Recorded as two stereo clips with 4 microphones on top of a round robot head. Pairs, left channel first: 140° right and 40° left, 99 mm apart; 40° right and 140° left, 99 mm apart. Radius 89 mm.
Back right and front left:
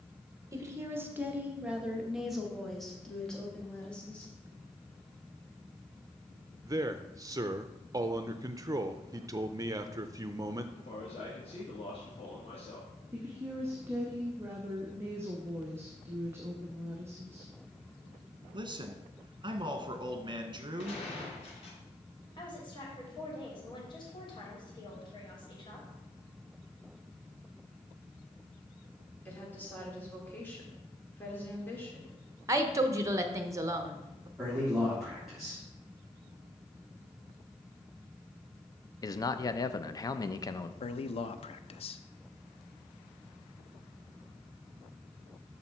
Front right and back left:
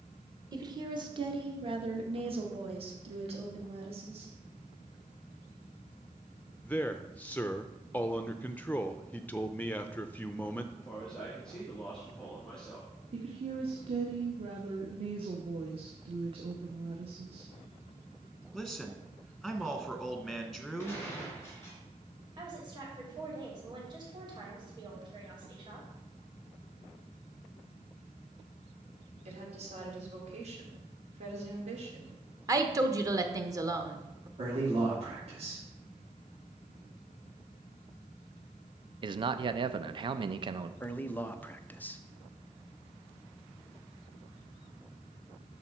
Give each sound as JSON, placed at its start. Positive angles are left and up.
{"t": 0.5, "sound": "a woman speaking", "azimuth_deg": 95, "distance_m": 1.4}
{"t": 6.7, "sound": "a man speaking", "azimuth_deg": 20, "distance_m": 0.5}
{"t": 10.7, "sound": "a man speaking", "azimuth_deg": -125, "distance_m": 1.8}
{"t": 13.1, "sound": "a woman speaking", "azimuth_deg": 110, "distance_m": 1.0}
{"t": 18.5, "sound": "a man speaking", "azimuth_deg": 50, "distance_m": 1.1}
{"t": 20.8, "sound": "a gunshot", "azimuth_deg": -110, "distance_m": 2.5}
{"t": 22.4, "sound": "a woman speaking", "azimuth_deg": 180, "distance_m": 3.0}
{"t": 29.2, "sound": "a woman speaking", "azimuth_deg": 150, "distance_m": 2.5}
{"t": 32.5, "sound": "a woman speaking", "azimuth_deg": 90, "distance_m": 1.0}
{"t": 34.4, "sound": "a man speaking", "azimuth_deg": 130, "distance_m": 3.0}
{"t": 39.0, "sound": "a man speaking", "azimuth_deg": 170, "distance_m": 0.6}
{"t": 40.8, "sound": "a man speaking", "azimuth_deg": -115, "distance_m": 0.6}